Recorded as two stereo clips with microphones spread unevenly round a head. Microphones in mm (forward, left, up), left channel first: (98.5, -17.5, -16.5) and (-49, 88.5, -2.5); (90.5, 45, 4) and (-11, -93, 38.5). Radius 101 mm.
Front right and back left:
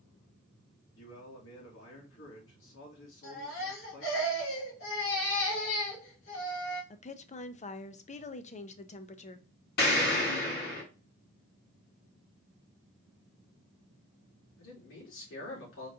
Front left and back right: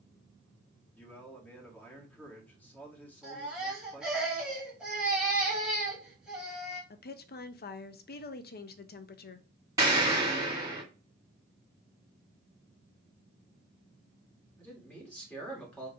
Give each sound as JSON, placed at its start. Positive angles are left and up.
{"t": 0.9, "sound": "a man speaking", "azimuth_deg": -30, "distance_m": 2.5}
{"t": 3.2, "sound": "a baby crying", "azimuth_deg": -45, "distance_m": 2.5}
{"t": 6.9, "sound": "a woman speaking", "azimuth_deg": 20, "distance_m": 0.7}
{"t": 9.8, "sound": "an explosion", "azimuth_deg": -65, "distance_m": 3.0}
{"t": 14.6, "sound": "a man speaking", "azimuth_deg": -30, "distance_m": 2.0}